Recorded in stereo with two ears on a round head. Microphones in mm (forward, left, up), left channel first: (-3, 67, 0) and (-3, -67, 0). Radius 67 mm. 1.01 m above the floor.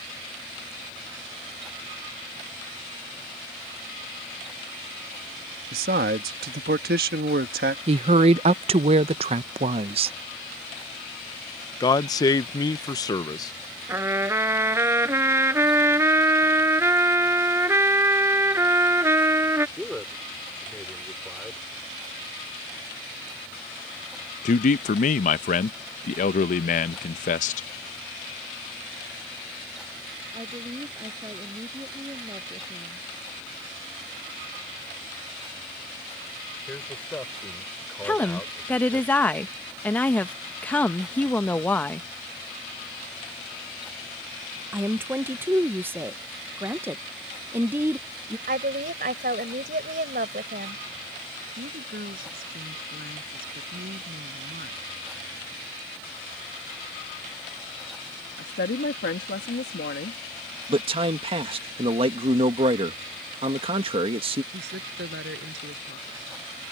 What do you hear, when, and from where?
5.7 s a man speaking: 70° right (ahead or behind)
7.9 s a woman speaking: 40° right (ahead or behind)
11.8 s a man speaking: 25° left (ahead or behind)
13.9 s a trumpet: 15° right (ahead or behind)
19.8 s a man speaking: centre (ahead or behind)
24.4 s a man speaking: 55° left (ahead or behind)
30.3 s a woman speaking: 20° right (ahead or behind)
36.7 s a man speaking: 10° left (ahead or behind)
38.0 s a woman speaking: 10° left (ahead or behind)
44.7 s a woman speaking: 15° right (ahead or behind)
48.5 s a woman speaking: 60° right (ahead or behind)
51.6 s a woman speaking: 65° right (ahead or behind)
58.4 s a woman speaking: 80° left
60.7 s a man speaking: 35° right (ahead or behind)
64.5 s a woman speaking: 80° right